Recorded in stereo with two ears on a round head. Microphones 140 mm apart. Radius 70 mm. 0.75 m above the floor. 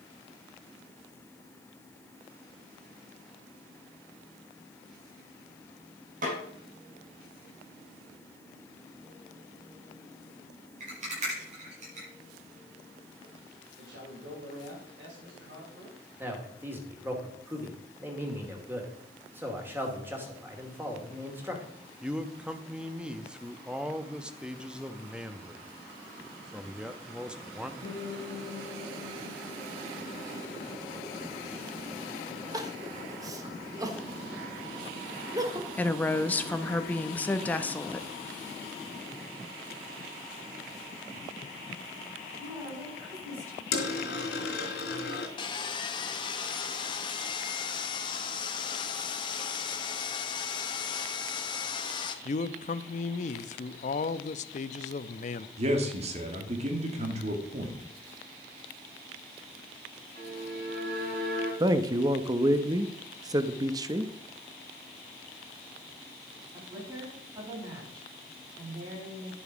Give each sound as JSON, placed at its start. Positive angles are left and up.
{"t": 6.2, "sound": "a snare drum", "side_deg": -55, "distance_m": 4.5}
{"t": 10.8, "sound": "a rattle", "side_deg": -50, "distance_m": 7.5}
{"t": 13.8, "sound": "a man speaking", "side_deg": -80, "distance_m": 4.0}
{"t": 16.2, "sound": "a man speaking", "side_deg": -15, "distance_m": 2.0}
{"t": 22.0, "sound": "a man speaking", "side_deg": -5, "distance_m": 0.8}
{"t": 27.8, "sound": "a piano", "side_deg": -85, "distance_m": 5.0}
{"t": 32.5, "sound": "crying", "side_deg": -25, "distance_m": 1.2}
{"t": 35.8, "sound": "a woman speaking", "side_deg": 10, "distance_m": 0.7}
{"t": 42.4, "sound": "a woman speaking", "side_deg": -20, "distance_m": 6.0}
{"t": 43.7, "sound": "a dropped coin", "side_deg": 75, "distance_m": 3.0}
{"t": 45.4, "sound": "sawing", "side_deg": 30, "distance_m": 0.9}
{"t": 52.2, "sound": "a man speaking", "side_deg": 50, "distance_m": 0.6}
{"t": 55.6, "sound": "a man speaking", "side_deg": -40, "distance_m": 1.8}
{"t": 60.1, "sound": "a violin", "side_deg": -70, "distance_m": 6.0}
{"t": 61.6, "sound": "a man speaking", "side_deg": -25, "distance_m": 0.7}
{"t": 66.5, "sound": "a woman speaking", "side_deg": -30, "distance_m": 7.0}